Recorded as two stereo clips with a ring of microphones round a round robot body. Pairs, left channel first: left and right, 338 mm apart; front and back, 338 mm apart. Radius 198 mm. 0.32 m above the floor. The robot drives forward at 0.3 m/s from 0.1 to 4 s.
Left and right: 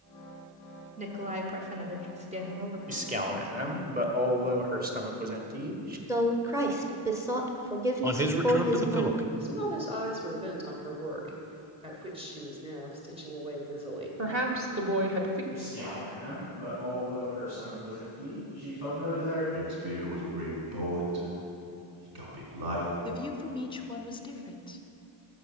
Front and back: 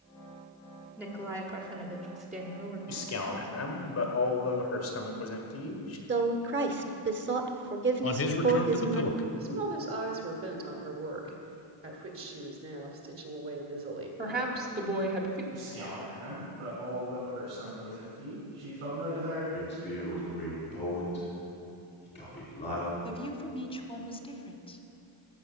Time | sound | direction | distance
1.0 | a woman speaking | 100° right | 1.3 m
2.9 | a man speaking | 25° right | 1.8 m
6.1 | a woman speaking | 165° right | 1.0 m
8.0 | a man speaking | 10° right | 1.1 m
9.3 | a woman speaking | 155° right | 1.8 m
14.2 | a woman speaking | 125° right | 1.6 m
15.5 | a man speaking | 175° right | 3.5 m
19.5 | a man speaking | 75° right | 4 m
23.1 | a woman speaking | 45° left | 1.0 m